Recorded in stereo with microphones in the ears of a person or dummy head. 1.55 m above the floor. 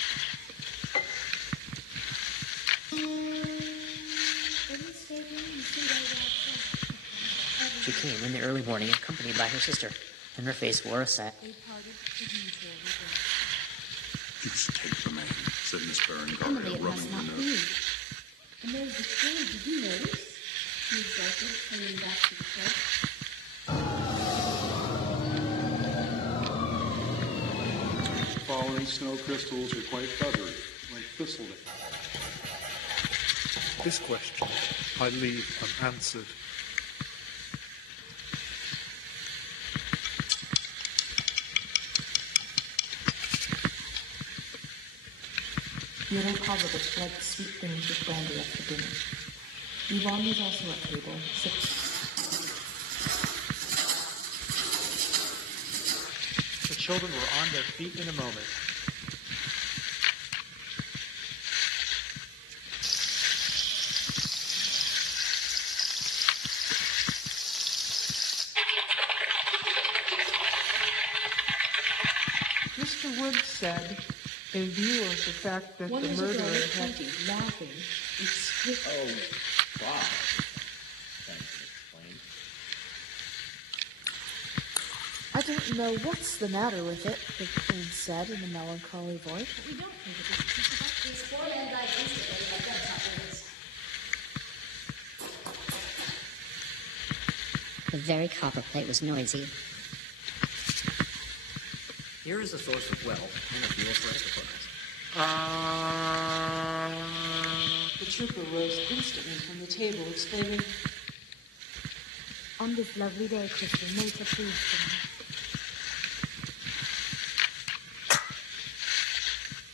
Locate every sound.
0.9 s a piano: 35° left (ahead or behind), 2 m
2.9 s a guitar: 45° left (ahead or behind), 4.5 m
4.7 s a woman speaking: 85° left, 3 m
7.8 s a man speaking: 15° right (ahead or behind), 1.0 m
11.4 s a woman speaking: 85° left, 1.4 m
14.4 s a man speaking: 85° left, 1.6 m
16.4 s a woman speaking: 5° left (ahead or behind), 2 m
18.6 s a woman speaking: 60° right (ahead or behind), 2.5 m
23.7 s a siren: 30° left (ahead or behind), 8.5 m; by 28.3 s 40° left (ahead or behind), 6.5 m
28.4 s a man speaking: 5° right (ahead or behind), 2.5 m
31.7 s writing: 40° right (ahead or behind), 5.5 m
33.8 s a man speaking: 60° left (ahead or behind), 0.7 m
40.0 s cutlery clinking: 65° left (ahead or behind), 2.5 m
46.1 s a woman speaking: 25° right (ahead or behind), 2.5 m
51.6 s writing: 55° right (ahead or behind), 8 m
56.7 s a man speaking: centre (ahead or behind), 1.4 m
62.8 s frying: centre (ahead or behind), 1.8 m
68.6 s typing on a keyboard: 5° right (ahead or behind), 1.9 m
72.8 s a woman speaking: 10° left (ahead or behind), 1.7 m
75.9 s a woman speaking: 50° right (ahead or behind), 2.5 m
78.8 s a man speaking: 40° left (ahead or behind), 1.8 m
83.7 s chewing: 25° left (ahead or behind), 2 m
85.3 s a woman speaking: 25° right (ahead or behind), 0.9 m
89.6 s a woman speaking: 70° right (ahead or behind), 1.8 m
91.0 s a woman speaking: 80° right, 7 m
95.2 s running footsteps: 65° right (ahead or behind), 6 m
97.9 s a woman speaking: 45° right (ahead or behind), 0.7 m
102.2 s a man speaking: 80° left, 1.9 m
105.1 s a trumpet: centre (ahead or behind), 0.6 m
108.0 s a woman speaking: 25° left (ahead or behind), 4 m
112.6 s a woman speaking: 65° left (ahead or behind), 0.8 m
118.1 s a clap: 70° left (ahead or behind), 0.7 m